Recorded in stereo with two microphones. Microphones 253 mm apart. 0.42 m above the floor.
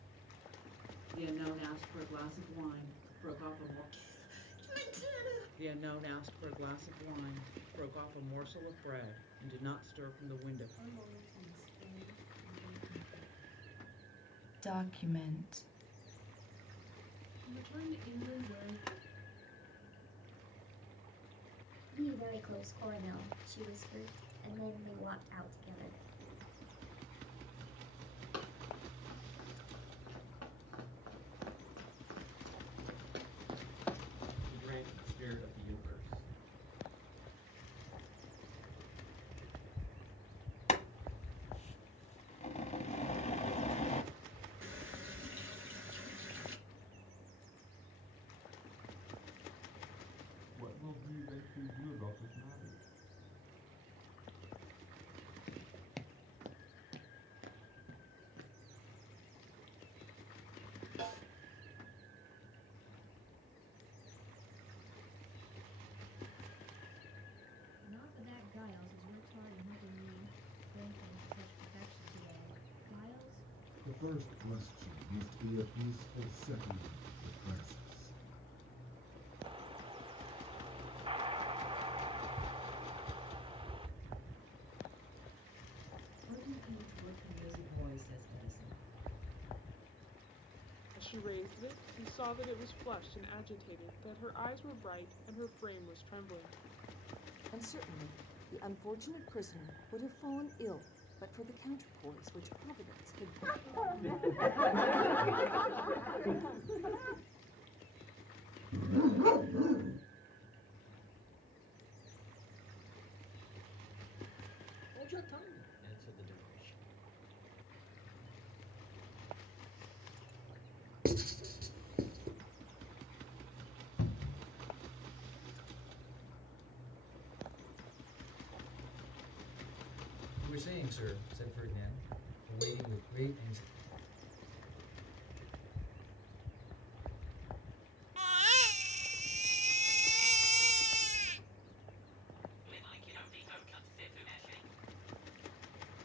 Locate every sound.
1.1 s a woman speaking: 80° right, 4.5 m
3.9 s a sneeze: 55° right (ahead or behind), 3 m
5.6 s a woman speaking: 50° right (ahead or behind), 1.6 m
10.8 s a woman speaking: 10° right (ahead or behind), 2.5 m
14.6 s a woman speaking: 5° left (ahead or behind), 2.5 m
17.5 s a woman speaking: 70° right (ahead or behind), 4.5 m
18.9 s boiling: centre (ahead or behind), 1.7 m
21.9 s a woman speaking: 50° right (ahead or behind), 2.5 m
28.3 s running footsteps: 75° right (ahead or behind), 6.5 m; by 34.4 s 30° left (ahead or behind), 1.5 m
34.5 s a man speaking: 45° right (ahead or behind), 3.5 m
40.7 s boiling: 25° left (ahead or behind), 1.5 m
44.6 s a running tap: 55° right (ahead or behind), 4 m
50.6 s a man speaking: 10° right (ahead or behind), 3.5 m
55.5 s footsteps: 45° left (ahead or behind), 0.6 m; by 58.5 s 60° right (ahead or behind), 2.5 m
61.0 s a snare drum: 60° right (ahead or behind), 5 m
67.8 s a woman speaking: 60° right (ahead or behind), 6.5 m
73.8 s a man speaking: 60° right (ahead or behind), 4 m
79.4 s an explosion: 20° right (ahead or behind), 0.8 m
86.3 s a woman speaking: 65° right (ahead or behind), 4 m
91.0 s a woman speaking: 20° left (ahead or behind), 0.9 m
97.5 s a woman speaking: 15° left (ahead or behind), 0.9 m
103.4 s laughter: 10° left (ahead or behind), 0.8 m
108.7 s a dog barking: 80° right, 1.6 m
115.0 s a man speaking: 35° left (ahead or behind), 1.3 m
121.0 s writing: 35° right (ahead or behind), 1.3 m
124.0 s a cupboard door: 75° left (ahead or behind), 0.9 m
130.4 s a man speaking: 60° left (ahead or behind), 2.5 m
132.6 s a cowbell: 35° left (ahead or behind), 1.3 m
138.2 s a baby crying: 30° right (ahead or behind), 0.6 m
142.7 s whispering: 5° left (ahead or behind), 1.6 m